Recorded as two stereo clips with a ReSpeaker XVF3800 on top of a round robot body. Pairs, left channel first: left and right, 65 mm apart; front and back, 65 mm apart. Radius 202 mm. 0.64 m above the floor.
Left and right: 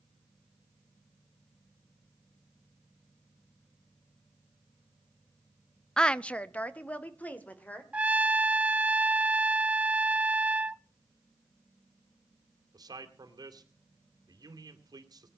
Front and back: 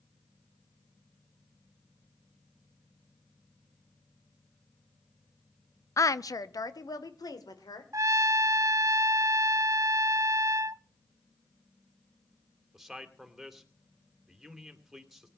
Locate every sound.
6.0 s a woman speaking: 15° left, 0.7 m; by 7.8 s 25° left, 3 m
7.9 s a trumpet: 155° right, 0.9 m
12.7 s a man speaking: 90° right, 2.5 m